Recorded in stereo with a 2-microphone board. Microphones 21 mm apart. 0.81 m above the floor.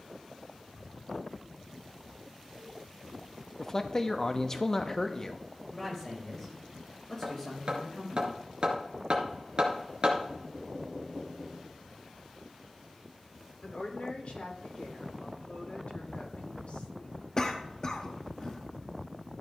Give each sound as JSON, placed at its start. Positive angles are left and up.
{"t": 3.6, "sound": "a man speaking", "side_deg": 25, "distance_m": 1.0}
{"t": 5.7, "sound": "a man speaking", "side_deg": 15, "distance_m": 4.5}
{"t": 7.2, "sound": "hammering", "side_deg": -45, "distance_m": 3.0}
{"t": 10.3, "sound": "knocking", "side_deg": 45, "distance_m": 5.0}
{"t": 13.6, "sound": "a woman speaking", "side_deg": 70, "distance_m": 2.5}
{"t": 17.4, "sound": "a cough", "side_deg": 35, "distance_m": 0.9}